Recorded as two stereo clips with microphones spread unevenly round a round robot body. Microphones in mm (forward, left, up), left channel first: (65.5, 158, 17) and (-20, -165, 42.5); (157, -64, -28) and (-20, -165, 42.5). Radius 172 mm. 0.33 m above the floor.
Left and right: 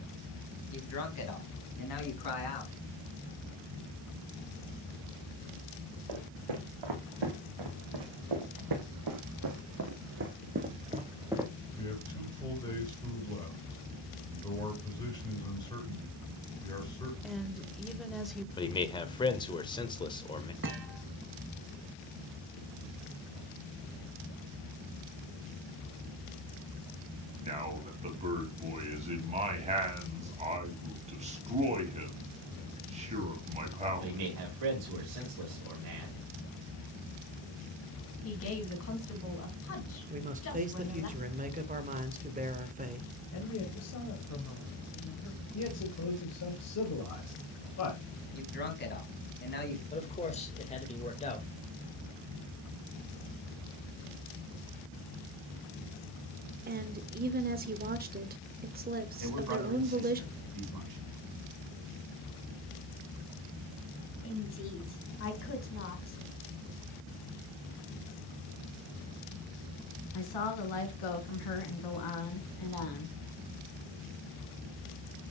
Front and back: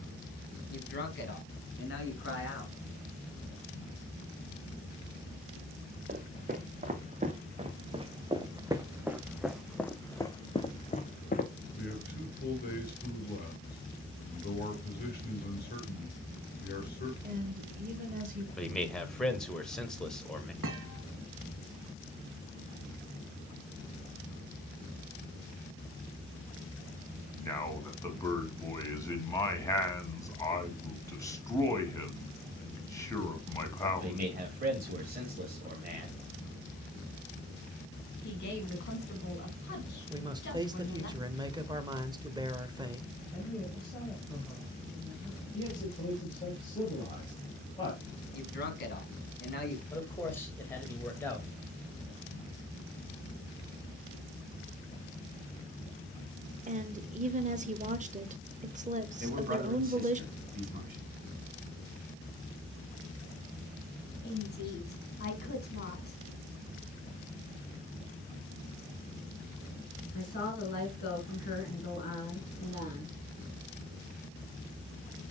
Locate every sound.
0.7 s a man speaking: 30° left, 2 m; by 2.8 s 70° left, 4 m
6.1 s footsteps: 105° right, 2.5 m; by 11.5 s 20° right, 1.5 m
11.8 s a man speaking: 5° right, 4.5 m
17.2 s a woman speaking: 160° left, 1.0 m
18.6 s a man speaking: 35° left, 1.0 m
20.6 s a thud: 160° right, 0.9 m
27.4 s a man speaking: 35° right, 2.5 m
34.0 s a man speaking: 95° right, 2 m
38.2 s a woman speaking: 35° left, 3.5 m
40.1 s a man speaking: 60° right, 1.1 m
43.3 s a woman speaking: 100° left, 1.4 m
45.5 s a man speaking: 75° left, 2 m
48.3 s a man speaking: 20° left, 2.5 m
49.9 s a man speaking: 35° left, 1.6 m
56.7 s a woman speaking: 105° right, 0.9 m
59.2 s a man speaking: 100° right, 3.5 m
64.2 s a woman speaking: 30° left, 2.5 m
70.1 s a woman speaking: 80° left, 3 m